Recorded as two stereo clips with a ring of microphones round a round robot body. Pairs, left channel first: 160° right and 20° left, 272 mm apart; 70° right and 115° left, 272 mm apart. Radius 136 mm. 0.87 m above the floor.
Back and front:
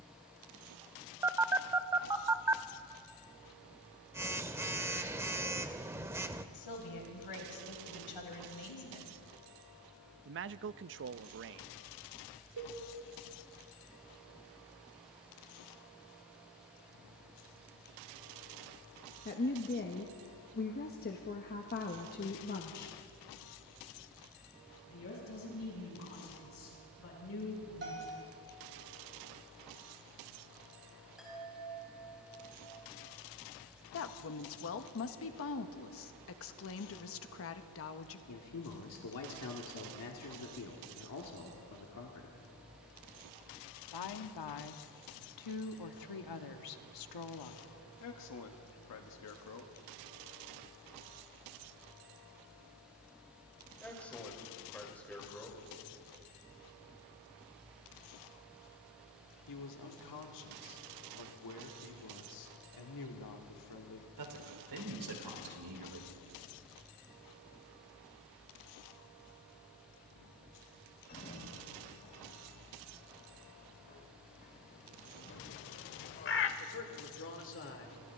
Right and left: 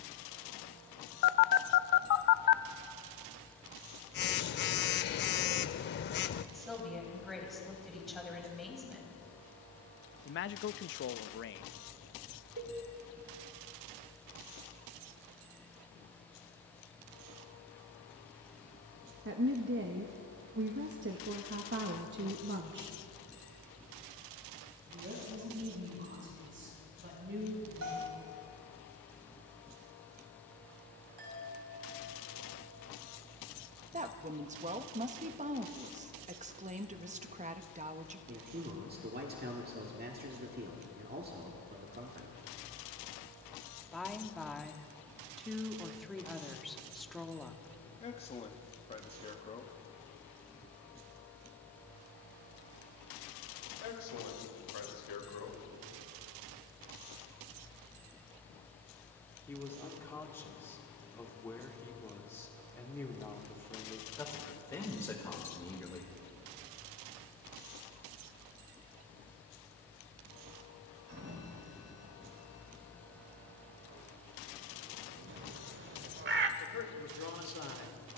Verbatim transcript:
Sylvia and Grace looked at each other in amazement. The magical control of rain. At midday, we rested for a half hour to eat lunch. The earth doesn't need new continents, but new rain. That woman's wealth must be boundless, exclaimed aristocratic Dowager. In a few moments, the whites found themselves masters of the field and also of the property. By and by, two or three others stroll up. Excellent, cried the Scarecrow. Excellent, cried the Scarecrow. He was unconscious of where he was and knew not afraid. That's a good thing, said Frosty eagerly. The curtains were drawn aside,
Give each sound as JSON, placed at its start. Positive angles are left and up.
{"t": 1.2, "sound": "a phone buzzing", "azimuth_deg": -50, "distance_m": 0.6}
{"t": 6.5, "sound": "a woman speaking", "azimuth_deg": -155, "distance_m": 4.5}
{"t": 10.2, "sound": "a man speaking", "azimuth_deg": -20, "distance_m": 0.5}
{"t": 12.6, "sound": "a cowbell", "azimuth_deg": 60, "distance_m": 3.5}
{"t": 19.2, "sound": "a woman speaking", "azimuth_deg": 155, "distance_m": 1.1}
{"t": 24.9, "sound": "a woman speaking", "azimuth_deg": 165, "distance_m": 7.0}
{"t": 27.8, "sound": "a bell", "azimuth_deg": 75, "distance_m": 3.5}
{"t": 31.2, "sound": "a chime", "azimuth_deg": 110, "distance_m": 5.0}
{"t": 33.9, "sound": "a woman speaking", "azimuth_deg": 175, "distance_m": 1.1}
{"t": 38.3, "sound": "a man speaking", "azimuth_deg": 170, "distance_m": 1.8}
{"t": 43.9, "sound": "a woman speaking", "azimuth_deg": -155, "distance_m": 1.3}
{"t": 48.0, "sound": "a man speaking", "azimuth_deg": -135, "distance_m": 1.4}
{"t": 53.8, "sound": "a man speaking", "azimuth_deg": -75, "distance_m": 4.0}
{"t": 59.5, "sound": "a man speaking", "azimuth_deg": -150, "distance_m": 2.5}
{"t": 64.2, "sound": "a man speaking", "azimuth_deg": 15, "distance_m": 3.5}
{"t": 71.1, "sound": "a sliding door", "azimuth_deg": 150, "distance_m": 4.0}
{"t": 75.3, "sound": "a bird", "azimuth_deg": 160, "distance_m": 1.0}
{"t": 76.6, "sound": "a man speaking", "azimuth_deg": -110, "distance_m": 2.5}